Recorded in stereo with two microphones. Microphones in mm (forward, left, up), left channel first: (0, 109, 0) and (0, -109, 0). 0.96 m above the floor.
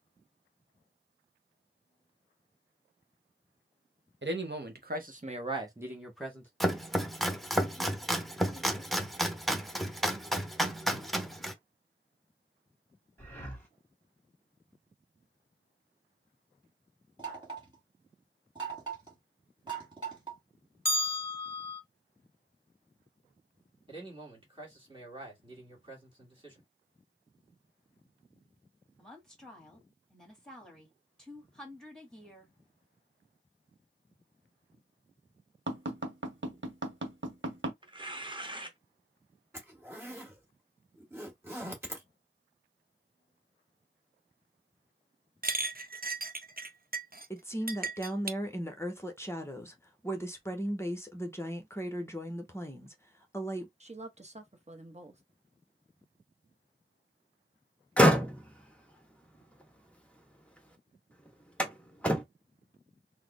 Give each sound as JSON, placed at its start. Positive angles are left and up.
{"t": 4.2, "sound": "a man speaking", "side_deg": -55, "distance_m": 1.0}
{"t": 6.6, "sound": "chopping", "side_deg": 0, "distance_m": 0.6}
{"t": 13.2, "sound": "breathing", "side_deg": 10, "distance_m": 1.7}
{"t": 17.2, "sound": "knocking", "side_deg": -20, "distance_m": 2.0}
{"t": 20.9, "sound": "a bell", "side_deg": 10, "distance_m": 1.6}
{"t": 23.9, "sound": "a man speaking", "side_deg": -25, "distance_m": 2.0}
{"t": 29.0, "sound": "a woman speaking", "side_deg": 5, "distance_m": 1.7}
{"t": 35.7, "sound": "tapping", "side_deg": -55, "distance_m": 1.1}
{"t": 37.8, "sound": "tearing paper", "side_deg": -20, "distance_m": 0.6}
{"t": 39.5, "sound": "a zipper", "side_deg": -10, "distance_m": 1.6}
{"t": 45.4, "sound": "a clink", "side_deg": -40, "distance_m": 0.5}
{"t": 47.3, "sound": "a woman speaking", "side_deg": 10, "distance_m": 0.8}
{"t": 53.8, "sound": "a woman speaking", "side_deg": -30, "distance_m": 0.8}
{"t": 58.0, "sound": "a door slam", "side_deg": 5, "distance_m": 0.8}